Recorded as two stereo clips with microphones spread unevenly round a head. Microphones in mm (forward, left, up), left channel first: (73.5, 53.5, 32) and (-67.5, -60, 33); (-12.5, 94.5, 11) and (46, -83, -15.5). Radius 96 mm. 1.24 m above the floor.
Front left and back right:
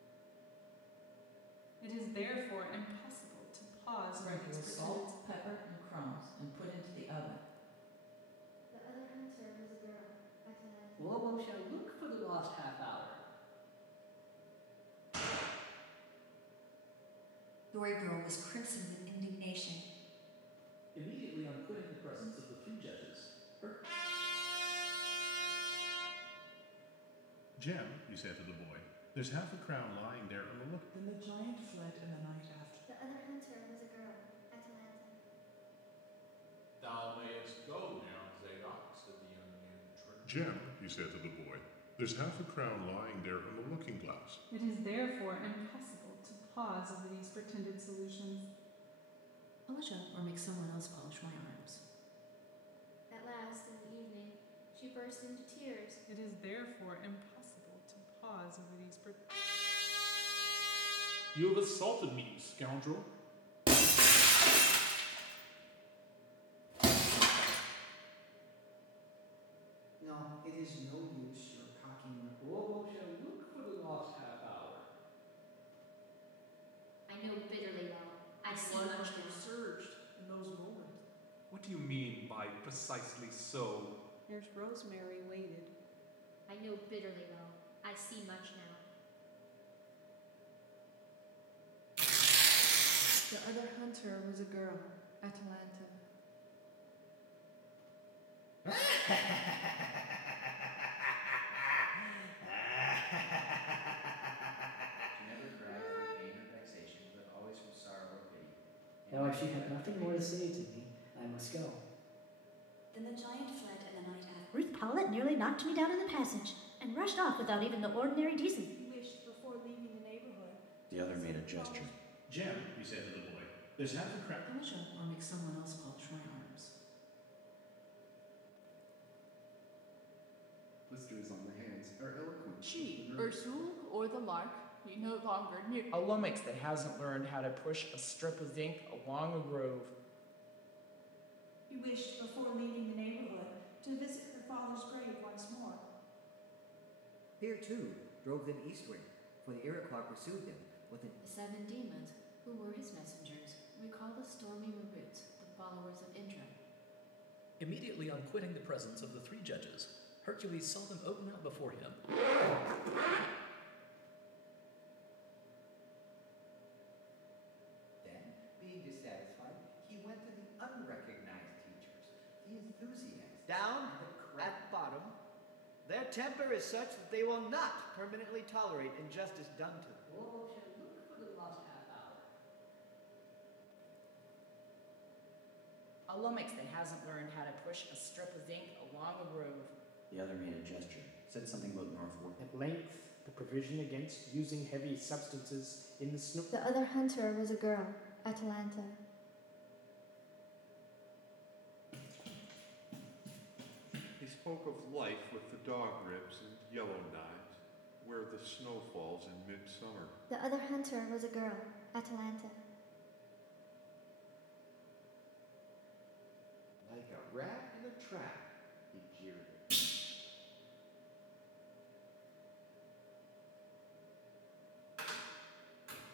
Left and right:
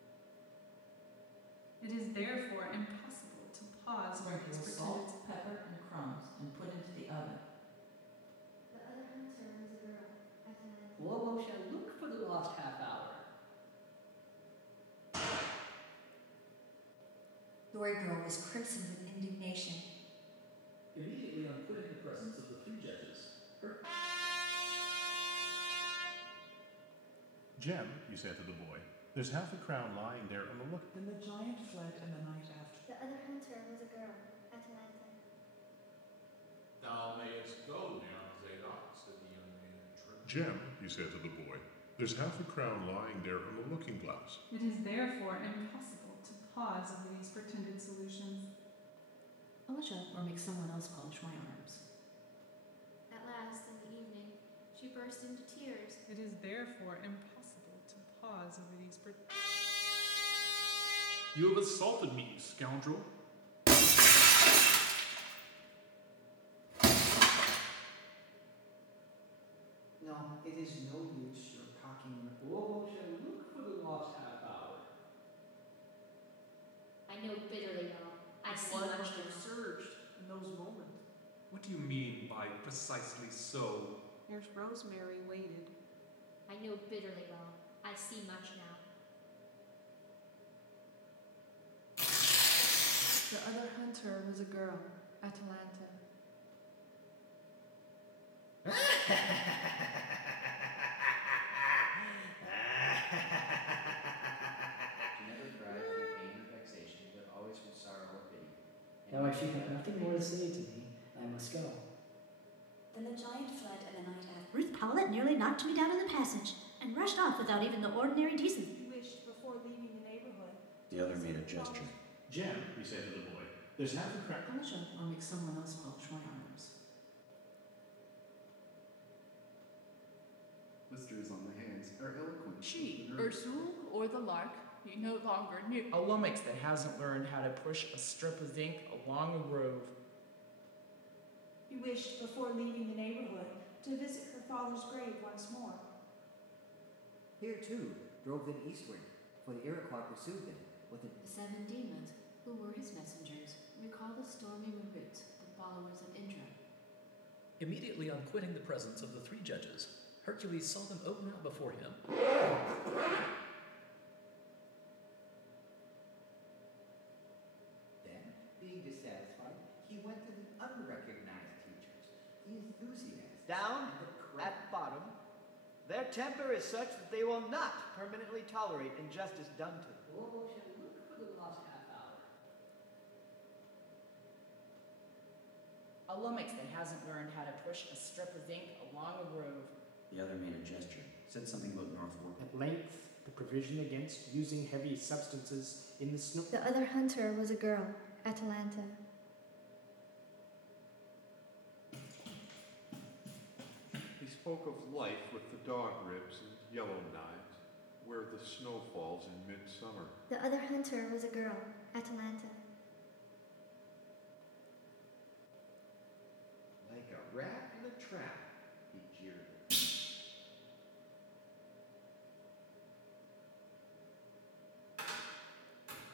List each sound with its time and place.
1.8 s a woman speaking: 100° left, 1.8 m
4.1 s a woman speaking: 110° right, 1.4 m
8.7 s a woman speaking: 95° right, 2 m
11.0 s a man speaking: 120° right, 2.5 m
15.1 s a gunshot: 150° right, 2 m
17.7 s a woman speaking: 145° right, 1.9 m
20.9 s a man speaking: 65° right, 3 m
23.8 s a trumpet: 140° right, 2.5 m
27.6 s a man speaking: straight ahead, 0.6 m
30.9 s a woman speaking: 165° right, 1.0 m
32.9 s a woman speaking: 160° right, 3.5 m
36.8 s a man speaking: 95° right, 3 m
40.2 s a man speaking: 70° left, 0.7 m
44.5 s a woman speaking: 145° left, 1.0 m
49.7 s a woman speaking: 165° right, 1.2 m
53.1 s a woman speaking: 90° left, 1.7 m
56.1 s a woman speaking: 70° left, 0.7 m
59.3 s a trumpet: 100° left, 1.7 m
61.4 s a man speaking: 80° right, 0.6 m
63.7 s breaking glass: 95° right, 0.9 m
70.0 s a man speaking: 160° right, 3.5 m
72.4 s a man speaking: 105° right, 2.5 m
77.1 s a woman speaking: 175° left, 3 m
78.5 s a woman speaking: 160° right, 2.5 m
81.5 s a man speaking: 135° left, 1.2 m
84.3 s a woman speaking: 90° right, 0.6 m
86.5 s a woman speaking: 170° left, 1.2 m
92.0 s tearing paper: 175° right, 0.6 m
93.3 s a woman speaking: 100° right, 0.7 m
98.7 s laughter: 80° left, 0.8 m
105.1 s a man speaking: 145° right, 3.5 m
109.1 s a man speaking: 115° right, 3 m
112.9 s a woman speaking: straight behind, 3.5 m
114.5 s a woman speaking: 60° right, 0.8 m
118.8 s a woman speaking: 155° left, 1.2 m
120.9 s a man speaking: 105° right, 0.9 m
122.3 s a man speaking: 140° right, 2.5 m
124.5 s a woman speaking: 145° right, 2 m
130.9 s a man speaking: 165° left, 1.4 m
132.6 s a woman speaking: 150° left, 0.7 m
135.9 s a woman speaking: 50° right, 0.8 m
141.7 s a woman speaking: 165° left, 2.5 m
147.4 s a man speaking: 130° right, 0.8 m
151.2 s a woman speaking: 160° left, 1.7 m
157.6 s a man speaking: 70° left, 0.7 m
162.0 s a zipper: 145° right, 0.7 m
168.0 s a man speaking: 120° right, 3 m
173.5 s a man speaking: 150° right, 0.8 m
180.1 s a man speaking: 105° right, 3 m
186.1 s a woman speaking: 130° right, 1.1 m
190.1 s a man speaking: 140° left, 1.4 m
192.4 s a man speaking: 65° right, 0.6 m
196.5 s a woman speaking: 30° right, 0.7 m
201.9 s running footsteps: 140° left, 2.0 m; by 204.1 s 175° right, 3.5 m
204.2 s a man speaking: straight behind, 0.9 m
210.3 s a woman speaking: 150° left, 0.8 m
216.8 s a man speaking: 150° left, 0.8 m
219.7 s a clunk: 135° right, 2 m
225.0 s a cupboard door: 125° right, 2.5 m